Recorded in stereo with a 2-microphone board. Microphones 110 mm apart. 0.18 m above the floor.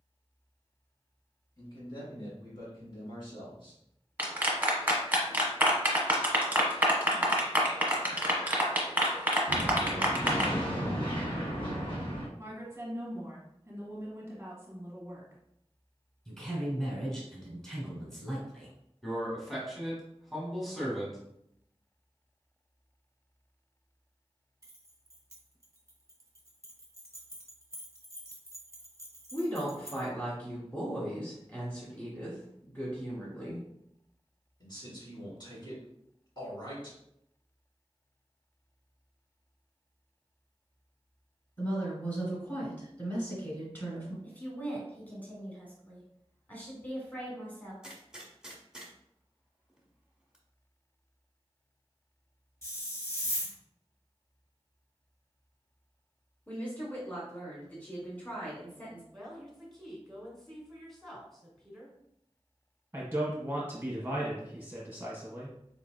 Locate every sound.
1.6 s a man speaking: 40° left (ahead or behind), 1.8 m; by 3.8 s 55° left (ahead or behind), 3 m
4.2 s a clap: 15° right (ahead or behind), 1.0 m
9.5 s an explosion: 50° left (ahead or behind), 2 m
12.4 s a woman speaking: 25° right (ahead or behind), 1.3 m
16.2 s a man speaking: 5° left (ahead or behind), 1.6 m
19.0 s a man speaking: centre (ahead or behind), 1.1 m
24.6 s keys jangling: 30° right (ahead or behind), 0.8 m
29.3 s a woman speaking: 20° left (ahead or behind), 1.5 m
34.6 s a man speaking: 45° left (ahead or behind), 2 m
41.6 s a woman speaking: 20° left (ahead or behind), 1.8 m
44.2 s a woman speaking: 15° left (ahead or behind), 1.4 m
47.8 s a gunshot: 5° right (ahead or behind), 1.0 m
52.6 s a hiss: 25° left (ahead or behind), 0.7 m
56.5 s a woman speaking: 15° left (ahead or behind), 1.4 m
59.1 s a woman speaking: 5° left (ahead or behind), 1.6 m
62.9 s a man speaking: 20° right (ahead or behind), 1.1 m